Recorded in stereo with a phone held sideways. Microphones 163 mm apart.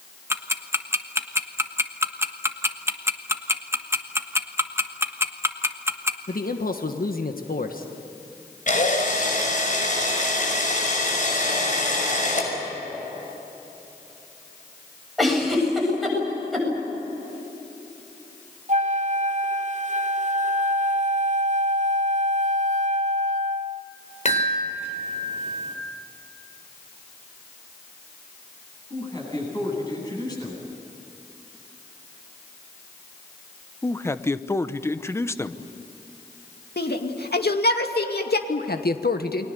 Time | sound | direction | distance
0.3 | ticking | 15° right (ahead or behind) | 1.3 m
6.3 | a man speaking | 60° left (ahead or behind) | 1.4 m
8.7 | a drill | 50° left (ahead or behind) | 6 m
15.2 | a giggle | centre (ahead or behind) | 7.5 m
18.7 | a flute | 45° right (ahead or behind) | 0.7 m
24.2 | a chime | 45° left (ahead or behind) | 5.5 m
28.9 | a man speaking | 25° left (ahead or behind) | 10 m
33.8 | a man speaking | 15° left (ahead or behind) | 0.9 m
36.8 | a shout | 75° left (ahead or behind) | 2 m
38.5 | a man speaking | 70° left (ahead or behind) | 1.4 m